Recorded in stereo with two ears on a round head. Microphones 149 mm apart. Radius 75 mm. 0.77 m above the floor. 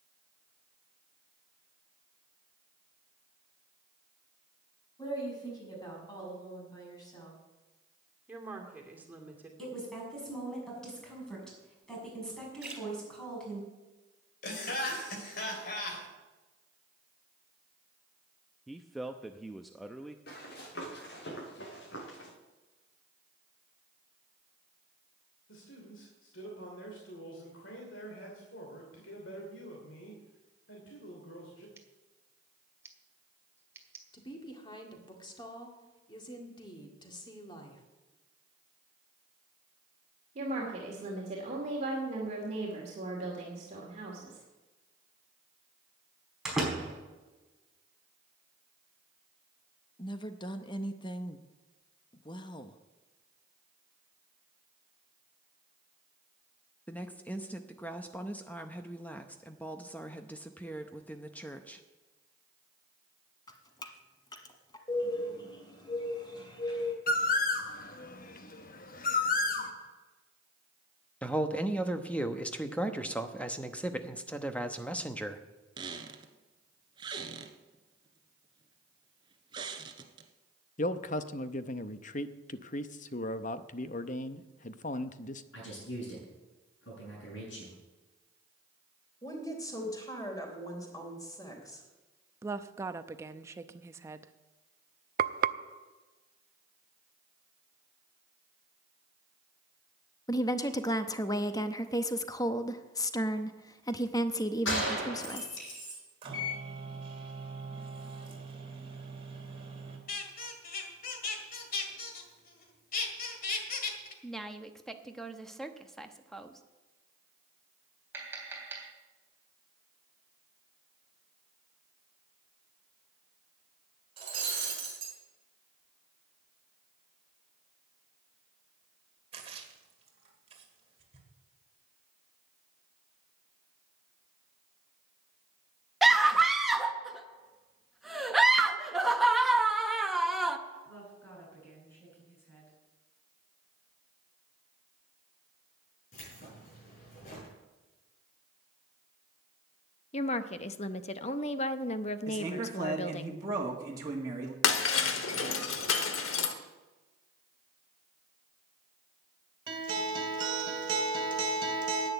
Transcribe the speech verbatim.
What are you thinking about all alone by yourself? It was at this moment of discomfort that the inspector's voice called him. He felt that he was utterly The students stood upon their stools and craned their heads forward to get a better view of me, and two little girls ju- To be behind a bookstall is indeed to see life. Your market is limited only by the number of neighbors who are building stone houses. Never done anything well. The next instant, the grasp on his arm had relaxed and Baldassar had disappeared within the church. To hold any other view is to regard yourself as an exhibit instead of as a messenger. The old custom of giving a retreat to priests who were about to be ordained had fallen into dis- I just used it, hoping I could reach you. One gets so tired of one's own sex. Bluff got up again, shaking his head. When he ventured to glance her way again, her face was cold, stern, and he fancied even contemptuous. Now you expect to go to the circus, I suppose. Your market is limited only by the number of neighbors who are building. And he broke into a merry.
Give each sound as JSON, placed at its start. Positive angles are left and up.
{"t": 5.0, "sound": "a woman speaking", "side_deg": 25, "distance_m": 6.0}
{"t": 8.3, "sound": "a woman speaking", "side_deg": -10, "distance_m": 2.5}
{"t": 9.6, "sound": "a woman speaking", "side_deg": 5, "distance_m": 6.5}
{"t": 12.6, "sound": "a splash", "side_deg": -5, "distance_m": 3.5}
{"t": 14.4, "sound": "laughter", "side_deg": 60, "distance_m": 3.5}
{"t": 18.7, "sound": "a man speaking", "side_deg": 0, "distance_m": 0.6}
{"t": 20.3, "sound": "running footsteps", "side_deg": 60, "distance_m": 7.0}
{"t": 25.5, "sound": "a man speaking", "side_deg": 80, "distance_m": 2.5}
{"t": 31.8, "sound": "scissors", "side_deg": -15, "distance_m": 1.4}
{"t": 34.1, "sound": "a woman speaking", "side_deg": 25, "distance_m": 2.0}
{"t": 40.4, "sound": "a woman speaking", "side_deg": -40, "distance_m": 2.5}
{"t": 46.5, "sound": "a door slam", "side_deg": 0, "distance_m": 4.5}
{"t": 50.0, "sound": "a woman speaking", "side_deg": 25, "distance_m": 0.7}
{"t": 56.9, "sound": "a woman speaking", "side_deg": 10, "distance_m": 0.7}
{"t": 63.5, "sound": "dripping", "side_deg": 25, "distance_m": 1.4}
{"t": 64.9, "sound": "a bird", "side_deg": 25, "distance_m": 2.5}
{"t": 67.1, "sound": "a bird", "side_deg": 50, "distance_m": 0.9}
{"t": 71.2, "sound": "a man speaking", "side_deg": 5, "distance_m": 0.9}
{"t": 75.8, "sound": "a squeak", "side_deg": -25, "distance_m": 1.4}
{"t": 80.8, "sound": "a man speaking", "side_deg": 45, "distance_m": 0.7}
{"t": 85.5, "sound": "a man speaking", "side_deg": 80, "distance_m": 6.5}
{"t": 89.2, "sound": "a woman speaking", "side_deg": 20, "distance_m": 3.0}
{"t": 92.4, "sound": "a woman speaking", "side_deg": -15, "distance_m": 0.6}
{"t": 95.2, "sound": "frying", "side_deg": -55, "distance_m": 0.5}
{"t": 100.3, "sound": "a woman speaking", "side_deg": 20, "distance_m": 0.8}
{"t": 104.7, "sound": "a gunshot", "side_deg": 85, "distance_m": 7.5}
{"t": 106.2, "sound": "a microwave", "side_deg": -30, "distance_m": 3.0}
{"t": 110.1, "sound": "a squeak", "side_deg": 55, "distance_m": 1.9}
{"t": 114.2, "sound": "a woman speaking", "side_deg": 0, "distance_m": 1.0}
{"t": 118.1, "sound": "tapping", "side_deg": -15, "distance_m": 3.0}
{"t": 124.2, "sound": "breaking glass", "side_deg": -35, "distance_m": 5.0}
{"t": 129.3, "sound": "a splash", "side_deg": -35, "distance_m": 2.0}
{"t": 136.0, "sound": "a scream", "side_deg": 0, "distance_m": 0.7}
{"t": 140.8, "sound": "a woman speaking", "side_deg": 15, "distance_m": 7.5}
{"t": 146.1, "sound": "keys jangling", "side_deg": 45, "distance_m": 6.5}
{"t": 150.1, "sound": "a woman speaking", "side_deg": 35, "distance_m": 0.6}
{"t": 152.3, "sound": "a man speaking", "side_deg": -20, "distance_m": 1.6}
{"t": 154.6, "sound": "breaking glass", "side_deg": 85, "distance_m": 1.2}
{"t": 159.7, "sound": "a guitar", "side_deg": -25, "distance_m": 2.0}